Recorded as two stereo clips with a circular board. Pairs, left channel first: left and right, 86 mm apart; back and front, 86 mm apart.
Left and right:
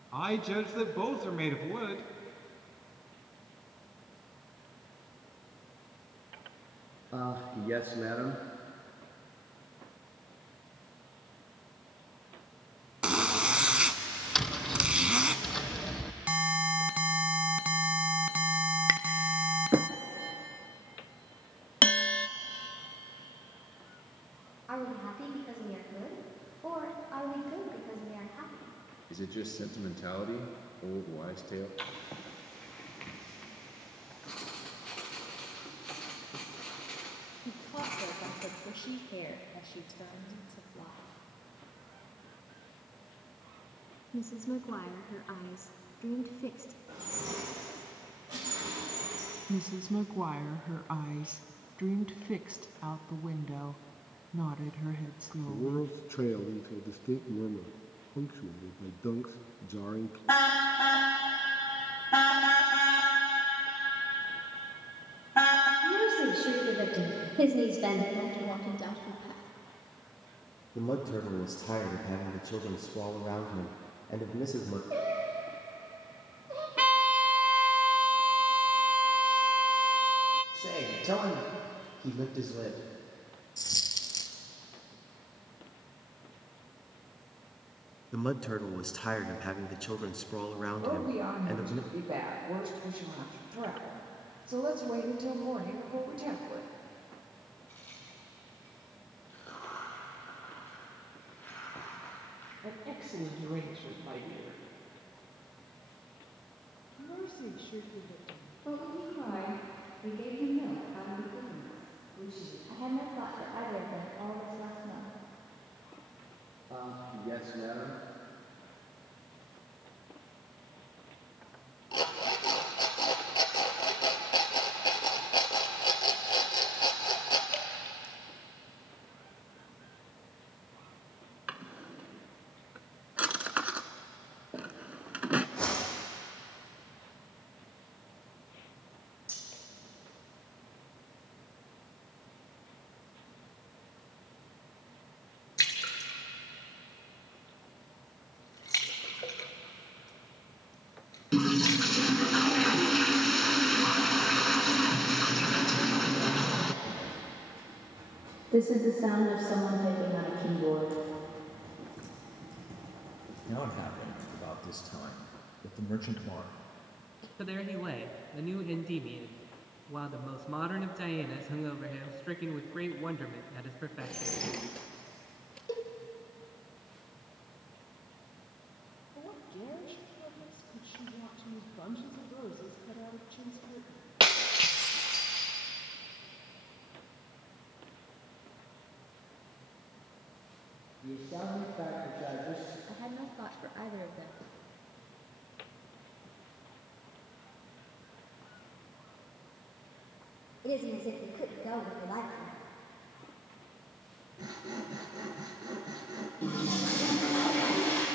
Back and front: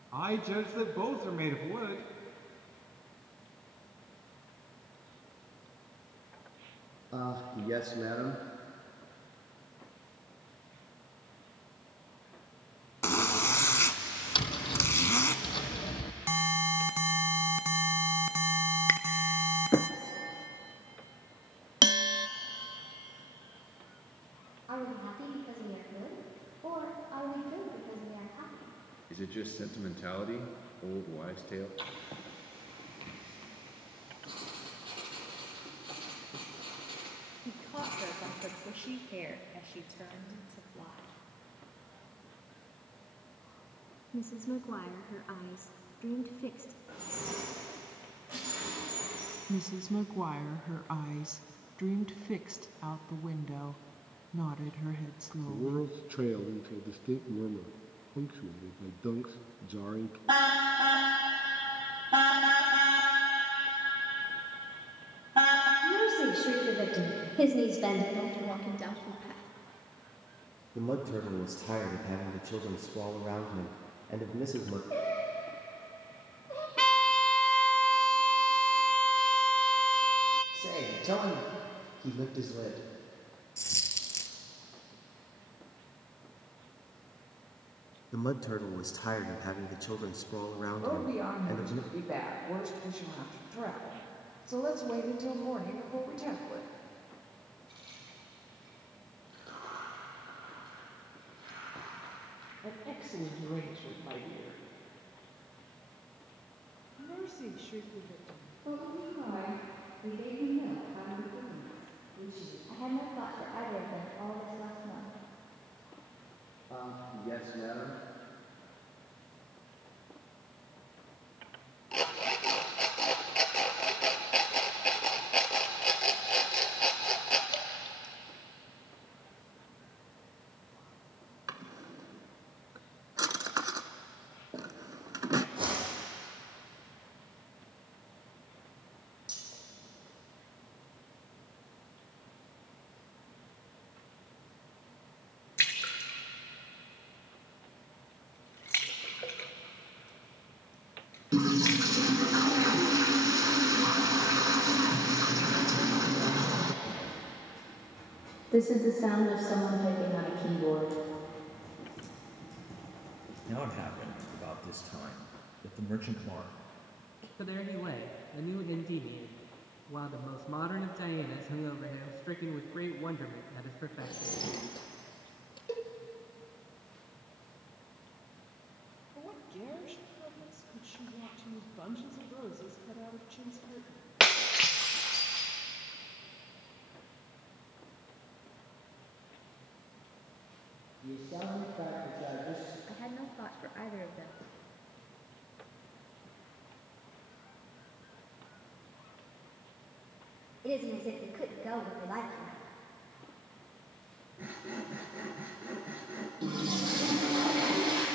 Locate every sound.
0.1 s a man speaking: straight ahead, 1.6 m
7.1 s a man speaking: 30° right, 2.5 m
13.0 s a zipper: 155° right, 1.1 m
14.3 s tapping: 175° left, 1.6 m
16.3 s an alarm: 25° right, 0.9 m
18.9 s tapping: 130° right, 0.7 m
21.8 s a bell: 20° left, 0.6 m
24.7 s a woman speaking: 10° right, 7.5 m
29.1 s a man speaking: 115° left, 2.5 m
31.8 s writing: 10° left, 5 m
37.5 s a woman speaking: 75° left, 3 m
44.1 s a woman speaking: 130° left, 1.8 m
46.9 s dishes clattering: 65° right, 10 m
49.5 s a woman speaking: 55° right, 1.0 m
55.5 s a man speaking: 60° left, 1.2 m
60.3 s a car horn: 30° left, 7 m
65.8 s a woman speaking: 85° right, 6 m
68.1 s a woman speaking: 100° left, 3.5 m
70.8 s a man speaking: 55° left, 3 m
74.9 s singing: 125° right, 6 m
76.8 s a violin: 115° right, 1.0 m
80.5 s a man speaking: 40° right, 6 m
83.6 s a dropped coin: 125° left, 1.1 m
88.1 s a man speaking: 170° left, 1.8 m
90.8 s a woman speaking: 80° right, 6.5 m
97.7 s a crack: 20° left, 5 m
102.6 s a woman speaking: 75° right, 4.5 m
107.0 s a woman speaking: 85° left, 4 m
108.7 s a woman speaking: 10° left, 8.5 m
112.7 s a woman speaking: 75° right, 5.5 m
116.7 s a man speaking: 110° right, 7.5 m
121.9 s an alarm clock: 100° left, 2 m
127.5 s dripping: 150° left, 2.5 m
131.5 s a drawer: 20° right, 0.8 m
135.6 s a whoosh: 10° left, 4 m
139.3 s cutlery clinking: 25° right, 4 m
145.6 s a splash: 125° left, 2 m
151.3 s a toilet flushing: 5° left, 1.3 m
156.8 s typing on a keyboard: 90° right, 9 m
163.5 s a man speaking: 60° left, 3.5 m
167.4 s a man speaking: 175° left, 2 m
174.0 s dishes clattering: 170° left, 2 m
175.7 s a cowbell: 125° left, 2.5 m
179.2 s a woman speaking: 85° left, 4.5 m
184.2 s breaking glass: 85° right, 3.5 m
191.0 s a man speaking: 20° right, 8 m
192.9 s a woman speaking: 115° right, 2.5 m
194.4 s a snare drum: 55° right, 4.5 m
200.6 s a woman speaking: 75° left, 7 m
204.4 s sawing: 65° right, 3 m
206.4 s a toilet flushing: 20° left, 4.5 m